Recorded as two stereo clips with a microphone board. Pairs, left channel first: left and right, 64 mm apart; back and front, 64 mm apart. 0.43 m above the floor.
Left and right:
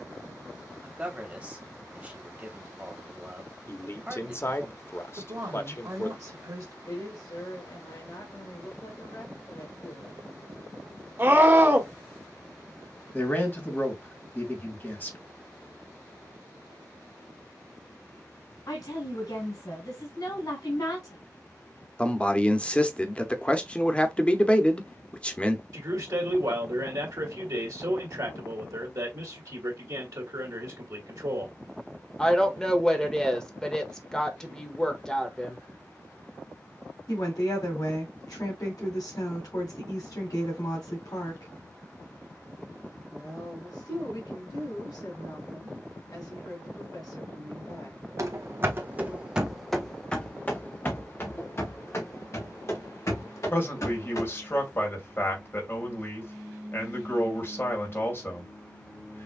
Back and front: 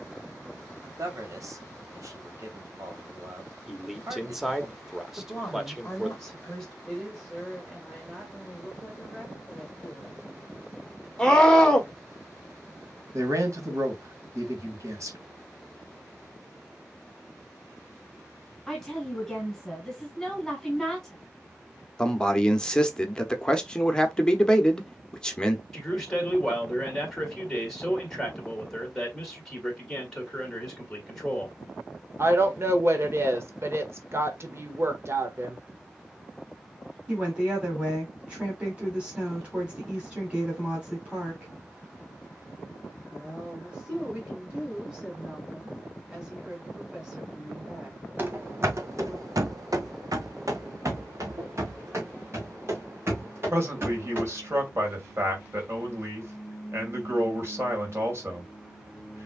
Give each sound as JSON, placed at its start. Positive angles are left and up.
{"t": 0.8, "sound": "a man speaking", "azimuth_deg": -25, "distance_m": 2.0}
{"t": 3.7, "sound": "a man speaking", "azimuth_deg": 85, "distance_m": 1.1}
{"t": 5.2, "sound": "a woman speaking", "azimuth_deg": -100, "distance_m": 1.8}
{"t": 6.8, "sound": "a woman speaking", "azimuth_deg": 95, "distance_m": 2.5}
{"t": 11.2, "sound": "a scream", "azimuth_deg": -110, "distance_m": 1.5}
{"t": 13.1, "sound": "a man speaking", "azimuth_deg": 30, "distance_m": 2.5}
{"t": 18.7, "sound": "a woman speaking", "azimuth_deg": 95, "distance_m": 2.0}
{"t": 22.0, "sound": "a man speaking", "azimuth_deg": 125, "distance_m": 0.9}
{"t": 25.7, "sound": "a man speaking", "azimuth_deg": -95, "distance_m": 2.5}
{"t": 32.2, "sound": "a woman speaking", "azimuth_deg": 10, "distance_m": 1.5}
{"t": 37.1, "sound": "a woman speaking", "azimuth_deg": 70, "distance_m": 2.5}
{"t": 43.1, "sound": "a woman speaking", "azimuth_deg": 75, "distance_m": 3.0}
{"t": 48.2, "sound": "running footsteps", "azimuth_deg": -55, "distance_m": 1.2}
{"t": 53.5, "sound": "a man speaking", "azimuth_deg": 40, "distance_m": 2.5}